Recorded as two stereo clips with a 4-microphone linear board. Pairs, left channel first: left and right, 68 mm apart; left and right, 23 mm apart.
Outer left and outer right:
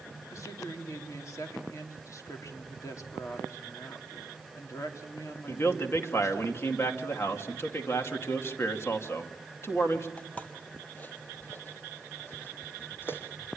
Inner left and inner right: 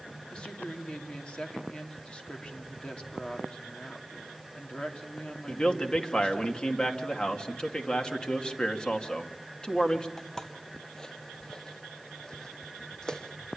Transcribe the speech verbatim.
Sister engaged me in second-hand descriptions of desperados and analysis, and directing me on my... He built the big fire when he came back to the house and took a glass or two of spirits also, to warm himself.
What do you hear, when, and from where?
0.3 s a woman speaking: 50° left (ahead or behind), 3 m
5.5 s a man speaking: 40° left (ahead or behind), 2.5 m
10.2 s footsteps: 20° left (ahead or behind), 1.4 m; by 13.6 s 35° left (ahead or behind), 3 m